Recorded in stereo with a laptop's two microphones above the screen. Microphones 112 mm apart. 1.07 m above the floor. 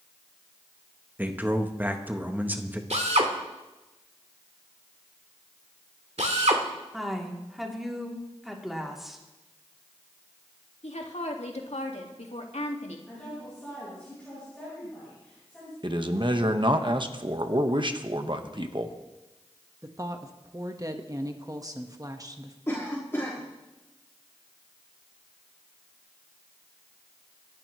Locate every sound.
1.2 s a man speaking: 15° right (ahead or behind), 0.9 m
2.9 s a drill: 75° right (ahead or behind), 1.5 m
6.9 s a woman speaking: centre (ahead or behind), 3 m
10.8 s a woman speaking: 75° left (ahead or behind), 2 m
13.1 s a woman speaking: 10° left (ahead or behind), 5 m
15.8 s a man speaking: 45° right (ahead or behind), 1.2 m
19.8 s a woman speaking: 30° right (ahead or behind), 1.3 m
22.7 s a cough: 20° left (ahead or behind), 2.5 m